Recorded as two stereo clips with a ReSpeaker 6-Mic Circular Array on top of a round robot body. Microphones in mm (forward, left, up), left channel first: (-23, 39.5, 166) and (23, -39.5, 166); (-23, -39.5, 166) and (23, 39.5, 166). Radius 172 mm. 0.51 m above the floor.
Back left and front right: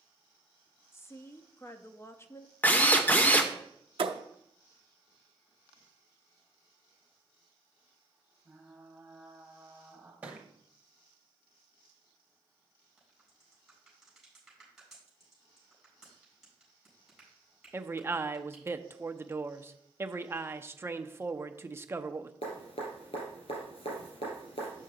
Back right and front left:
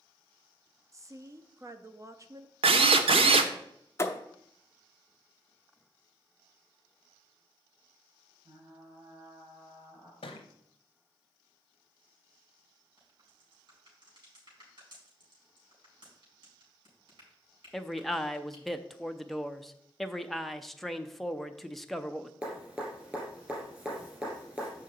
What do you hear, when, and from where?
0.9 s a woman speaking: 80° left, 0.8 m
2.6 s a drill: 45° left, 0.5 m
4.0 s a thud: 60° right, 0.8 m
8.4 s frying: 15° left, 3 m
10.2 s a thud: 135° right, 0.6 m
13.0 s a crack: 25° left, 4.5 m
17.7 s a man speaking: 35° right, 0.8 m
22.4 s dripping: 130° left, 3 m